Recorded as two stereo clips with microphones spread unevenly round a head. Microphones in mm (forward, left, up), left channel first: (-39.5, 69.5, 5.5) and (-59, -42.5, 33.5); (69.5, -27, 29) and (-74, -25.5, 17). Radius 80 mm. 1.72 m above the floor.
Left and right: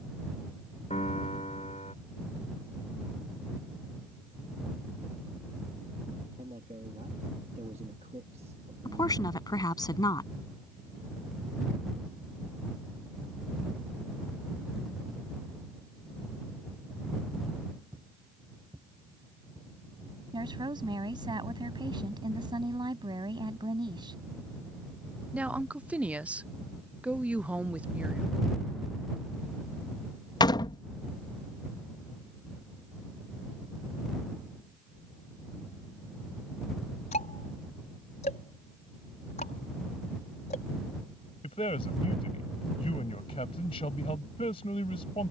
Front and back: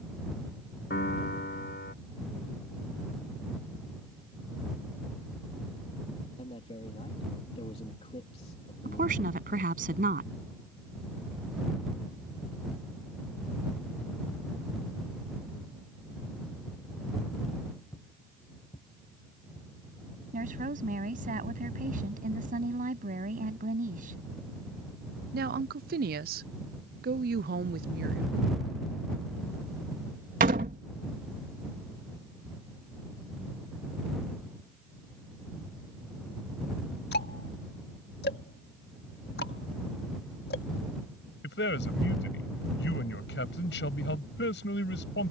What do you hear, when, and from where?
0.9 s a piano: 20° left
6.4 s a man speaking: 50° right
8.8 s a woman speaking: 135° left
17.9 s footsteps: 60° right; by 19.7 s 30° right
20.3 s a woman speaking: 150° right
25.3 s a woman speaking: 170° right
30.4 s a door slam: 135° left
37.1 s ticking: 30° left
41.4 s a man speaking: 20° left